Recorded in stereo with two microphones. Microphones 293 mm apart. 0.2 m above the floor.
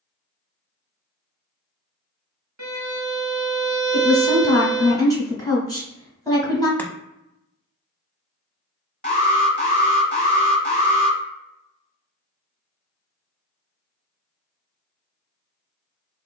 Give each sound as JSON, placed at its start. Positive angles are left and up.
{"t": 2.6, "sound": "a violin", "side_deg": -75, "distance_m": 0.6}
{"t": 3.9, "sound": "a woman speaking", "side_deg": 10, "distance_m": 1.2}
{"t": 6.8, "sound": "chopping", "side_deg": 5, "distance_m": 0.5}
{"t": 9.0, "sound": "an alarm", "side_deg": 20, "distance_m": 1.3}